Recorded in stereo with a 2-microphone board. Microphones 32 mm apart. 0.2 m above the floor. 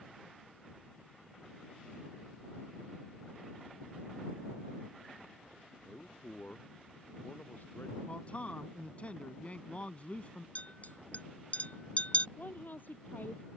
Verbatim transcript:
While Tom and the tender yank logs loose from one house he tried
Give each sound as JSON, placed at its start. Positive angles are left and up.
{"t": 5.8, "sound": "a man speaking", "side_deg": 55}
{"t": 8.1, "sound": "a man speaking", "side_deg": 45}
{"t": 10.6, "sound": "a clink", "side_deg": 45}
{"t": 12.4, "sound": "a woman speaking", "side_deg": 60}